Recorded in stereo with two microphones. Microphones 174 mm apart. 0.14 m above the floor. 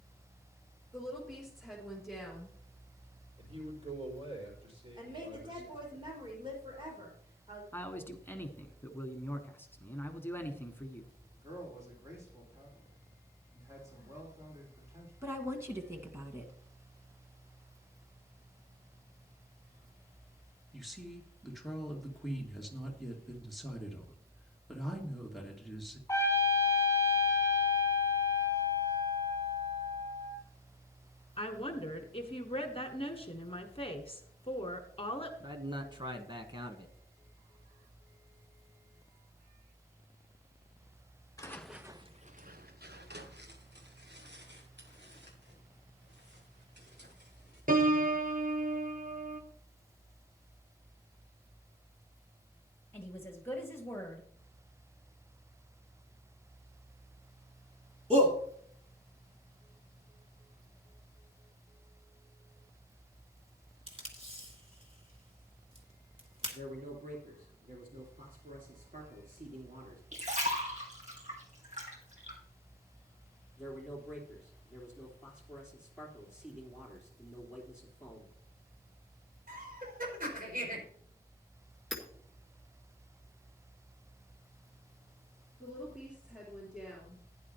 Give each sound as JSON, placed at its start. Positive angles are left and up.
{"t": 0.9, "sound": "a woman speaking", "side_deg": 0, "distance_m": 3.0}
{"t": 3.4, "sound": "a man speaking", "side_deg": -30, "distance_m": 5.0}
{"t": 5.0, "sound": "a woman speaking", "side_deg": -30, "distance_m": 5.5}
{"t": 7.7, "sound": "a man speaking", "side_deg": 10, "distance_m": 1.3}
{"t": 11.3, "sound": "a man speaking", "side_deg": -15, "distance_m": 6.5}
{"t": 15.2, "sound": "a woman speaking", "side_deg": -15, "distance_m": 1.5}
{"t": 20.7, "sound": "a woman speaking", "side_deg": 0, "distance_m": 2.5}
{"t": 26.1, "sound": "a trumpet", "side_deg": 15, "distance_m": 5.0}
{"t": 31.4, "sound": "a woman speaking", "side_deg": 35, "distance_m": 1.2}
{"t": 35.4, "sound": "a man speaking", "side_deg": -30, "distance_m": 1.3}
{"t": 41.4, "sound": "footsteps", "side_deg": 20, "distance_m": 1.0}
{"t": 47.7, "sound": "a piano", "side_deg": -50, "distance_m": 1.6}
{"t": 52.9, "sound": "a woman speaking", "side_deg": 15, "distance_m": 3.0}
{"t": 58.1, "sound": "a shout", "side_deg": -35, "distance_m": 3.5}
{"t": 63.9, "sound": "tape being pulled", "side_deg": -35, "distance_m": 2.5}
{"t": 66.5, "sound": "a man speaking", "side_deg": -55, "distance_m": 3.0}
{"t": 70.1, "sound": "a splash", "side_deg": -45, "distance_m": 3.0}
{"t": 73.6, "sound": "a man speaking", "side_deg": -5, "distance_m": 3.5}
{"t": 79.5, "sound": "laughter", "side_deg": -55, "distance_m": 5.0}
{"t": 81.9, "sound": "hammering", "side_deg": 0, "distance_m": 2.0}
{"t": 85.6, "sound": "a woman speaking", "side_deg": -5, "distance_m": 3.5}